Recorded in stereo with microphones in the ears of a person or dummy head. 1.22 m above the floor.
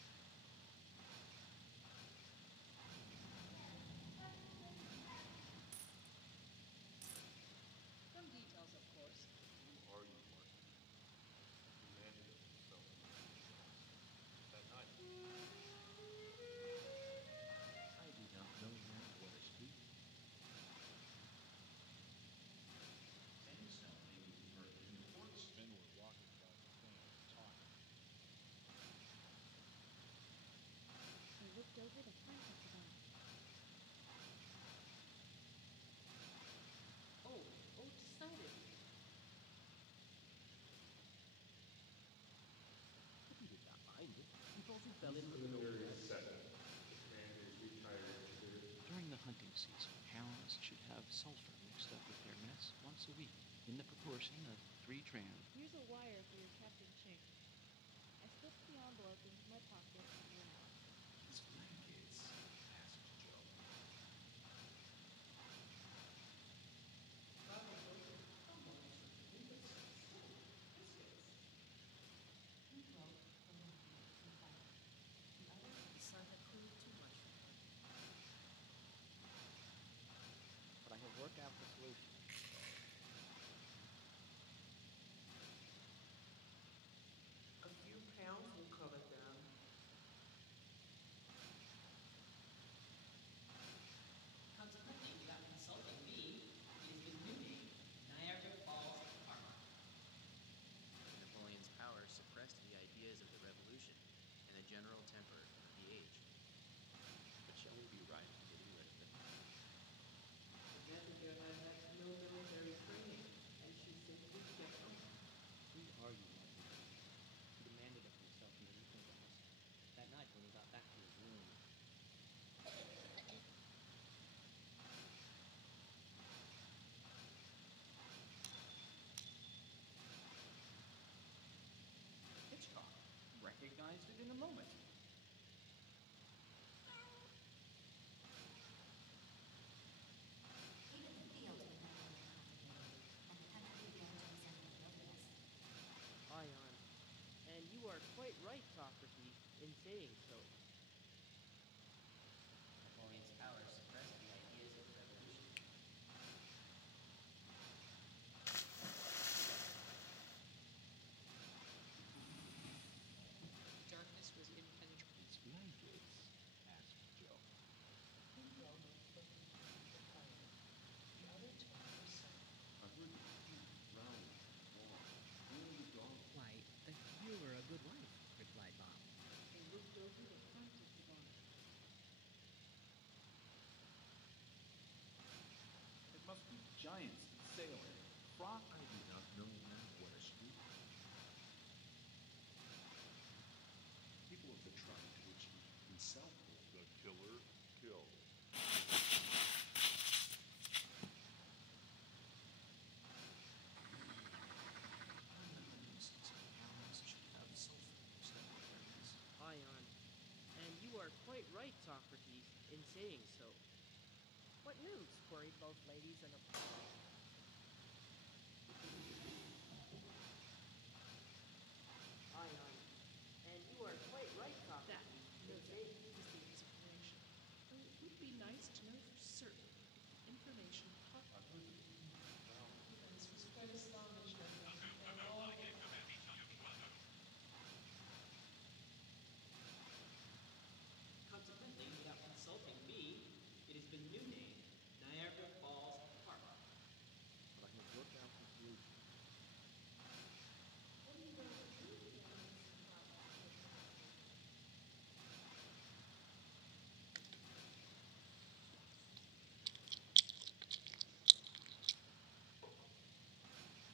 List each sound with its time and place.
2.8 s a child speaking: 55° left (ahead or behind), 5 m; by 5.6 s 10° left (ahead or behind), 6 m
5.7 s a dropped coin: 45° right (ahead or behind), 1.4 m
8.1 s a woman speaking: 25° left (ahead or behind), 3 m
9.6 s a man speaking: 15° right (ahead or behind), 3.5 m
15.0 s a flute: 40° left (ahead or behind), 6 m
18.0 s a man speaking: 15° right (ahead or behind), 2 m
23.4 s a man speaking: 10° left (ahead or behind), 8.5 m
25.6 s a man speaking: 30° right (ahead or behind), 1.0 m
31.4 s a woman speaking: 60° right (ahead or behind), 0.7 m
37.2 s a woman speaking: 35° left (ahead or behind), 3.5 m
43.3 s a man speaking: 85° left, 0.7 m
45.0 s a man speaking: 75° left (ahead or behind), 4.5 m
48.9 s a man speaking: 5° right (ahead or behind), 0.7 m
55.5 s a woman speaking: 45° right (ahead or behind), 0.5 m
61.2 s a man speaking: 70° left (ahead or behind), 4.5 m
67.5 s a woman speaking: 45° left (ahead or behind), 6.5 m
72.7 s a woman speaking: 15° left (ahead or behind), 7.5 m
75.9 s a woman speaking: 90° left, 2 m
80.8 s a man speaking: 20° right (ahead or behind), 0.8 m
82.2 s crushing: 10° right (ahead or behind), 6 m
87.6 s a woman speaking: 55° left (ahead or behind), 3.5 m
94.5 s a man speaking: 65° left (ahead or behind), 8.5 m
101.1 s a man speaking: 85° left, 1.2 m
107.5 s a man speaking: 65° right (ahead or behind), 1.6 m
110.7 s a woman speaking: 80° left, 4 m
115.7 s a man speaking: 45° right (ahead or behind), 1.0 m
122.7 s a cough: 25° right (ahead or behind), 0.9 m
128.4 s a squeak: 50° right (ahead or behind), 2.5 m
132.5 s a man speaking: 50° right (ahead or behind), 2 m
136.8 s a cat meowing: 20° left (ahead or behind), 1.2 m
140.9 s a woman speaking: 70° right (ahead or behind), 9 m
146.3 s a man speaking: centre (ahead or behind), 0.6 m
152.8 s a man speaking: 40° right (ahead or behind), 6.5 m
155.6 s a finger snap: 55° left (ahead or behind), 0.7 m
158.5 s a splash: 15° left (ahead or behind), 1.1 m
162.0 s a drawer: 50° left (ahead or behind), 2.5 m
163.8 s a woman speaking: 55° right (ahead or behind), 2.5 m
165.1 s a man speaking: 45° right (ahead or behind), 0.6 m
168.3 s a woman speaking: 35° left (ahead or behind), 6 m
172.8 s a man speaking: 60° left (ahead or behind), 1.9 m
176.3 s a man speaking: 50° right (ahead or behind), 0.5 m
179.5 s a woman speaking: 60° right (ahead or behind), 2.5 m
186.1 s a man speaking: 10° left (ahead or behind), 2.5 m
188.7 s a man speaking: 60° left (ahead or behind), 2 m
194.3 s a man speaking: 45° left (ahead or behind), 3.5 m
196.7 s a man speaking: 20° right (ahead or behind), 0.8 m
198.5 s crumpling: 35° left (ahead or behind), 0.8 m
203.8 s a bird: 35° right (ahead or behind), 0.8 m
205.3 s a man speaking: 85° right, 4.5 m
209.4 s a man speaking: 5° left (ahead or behind), 0.7 m
214.7 s a woman speaking: 20° left (ahead or behind), 0.5 m
216.5 s a clap: 65° left (ahead or behind), 6.5 m
218.7 s a drawer: 30° right (ahead or behind), 8.5 m
222.3 s a man speaking: 20° left (ahead or behind), 3.5 m
224.9 s a woman speaking: 70° right (ahead or behind), 3 m
231.3 s a man speaking: 30° right (ahead or behind), 7 m
232.9 s a woman speaking: 35° left (ahead or behind), 8.5 m
234.6 s whispering: 45° left (ahead or behind), 1.7 m
241.3 s a man speaking: 60° left (ahead or behind), 3.5 m
247.6 s a man speaking: 75° right (ahead or behind), 1.0 m
251.1 s a woman speaking: 35° right (ahead or behind), 6 m
257.1 s chewing: 25° right (ahead or behind), 0.5 m
262.6 s a clink: 40° left (ahead or behind), 2.5 m